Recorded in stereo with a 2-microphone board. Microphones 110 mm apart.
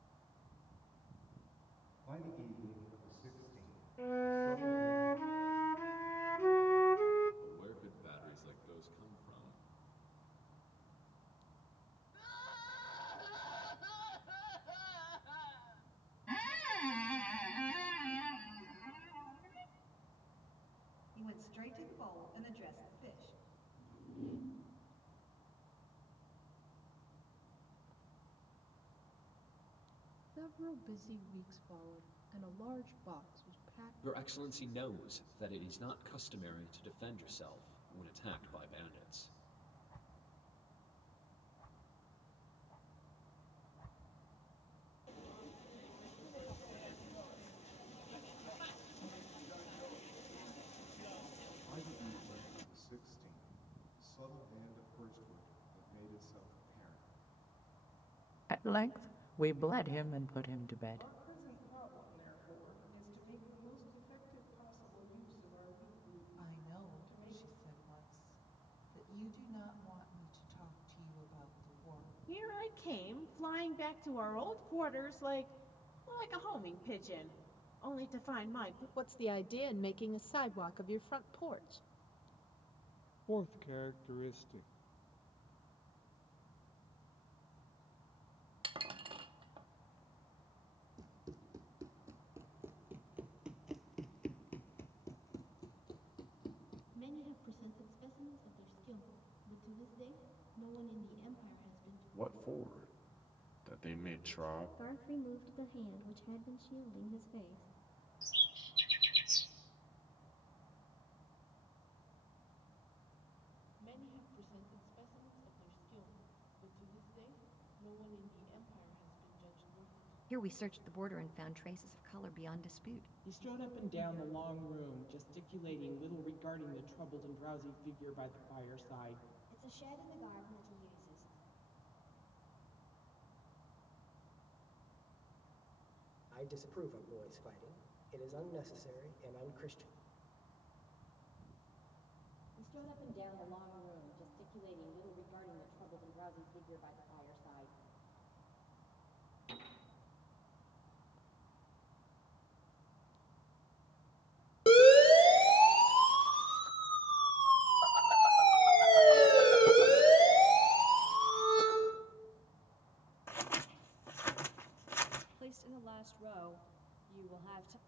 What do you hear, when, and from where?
2.0 s a man speaking: 10° left (ahead or behind), 7.5 m; by 5.0 s 20° left (ahead or behind), 9.5 m
4.0 s a flute: 20° left (ahead or behind), 0.9 m
7.4 s a man speaking: 85° left, 7.5 m
12.1 s crying: 45° left (ahead or behind), 1.0 m
16.3 s a squeak: 15° left (ahead or behind), 1.3 m
21.1 s a woman speaking: 90° left, 6 m
23.8 s a whoosh: 80° left, 2.5 m
30.4 s a woman speaking: 30° right (ahead or behind), 1.3 m
34.0 s a man speaking: 60° left (ahead or behind), 2.0 m
38.3 s a whoosh: 35° left (ahead or behind), 3 m
45.1 s frying: 85° left, 0.9 m
51.6 s a man speaking: 40° left (ahead or behind), 8 m
58.5 s a woman speaking: 25° left (ahead or behind), 0.8 m
61.0 s a woman speaking: 70° left (ahead or behind), 7 m
66.4 s a woman speaking: 35° left (ahead or behind), 6.5 m
72.3 s a woman speaking: 25° left (ahead or behind), 1.5 m
79.0 s a woman speaking: 50° left (ahead or behind), 0.6 m
83.3 s a man speaking: 70° left (ahead or behind), 0.6 m
88.6 s dishes clattering: 55° right (ahead or behind), 0.7 m
91.0 s running footsteps: 35° right (ahead or behind), 2.0 m; by 96.8 s 45° left (ahead or behind), 1.6 m
96.9 s a woman speaking: 85° left, 9.5 m
102.1 s a man speaking: 10° left (ahead or behind), 1.7 m
104.8 s a woman speaking: 55° left (ahead or behind), 1.7 m
108.2 s a bird: 40° right (ahead or behind), 1.7 m
113.8 s a woman speaking: 80° left, 4 m
120.3 s a woman speaking: 10° left (ahead or behind), 0.7 m
123.2 s a woman speaking: 75° left (ahead or behind), 1.9 m
129.5 s a woman speaking: 80° left, 6.5 m
136.3 s a man speaking: centre (ahead or behind), 3.5 m
142.6 s a woman speaking: 60° left (ahead or behind), 3 m
149.5 s a piano: 65° left (ahead or behind), 9 m
154.7 s a siren: 60° left (ahead or behind), 5 m; by 161.8 s 40° left (ahead or behind), 8 m
163.3 s scissors: 20° left (ahead or behind), 0.6 m
165.4 s a woman speaking: 65° right (ahead or behind), 1.2 m